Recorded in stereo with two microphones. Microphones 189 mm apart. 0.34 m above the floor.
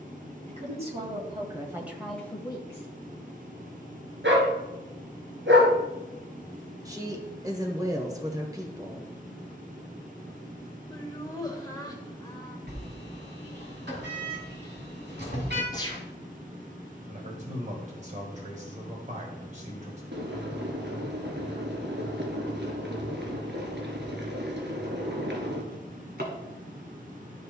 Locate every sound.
0.5 s a woman speaking: 40° right (ahead or behind), 2.5 m; by 2.9 s 35° left (ahead or behind), 1.5 m
4.2 s a dog barking: 80° right, 2.5 m
6.8 s a woman speaking: 20° right (ahead or behind), 1.2 m
10.9 s laughter: 20° left (ahead or behind), 1.1 m
12.7 s a sliding door: 65° right (ahead or behind), 3 m
15.7 s a gunshot: 20° left (ahead or behind), 2 m
17.1 s a man speaking: 40° right (ahead or behind), 1.8 m
20.1 s boiling: 70° right (ahead or behind), 1.9 m
25.7 s a drawer: 60° right (ahead or behind), 1.6 m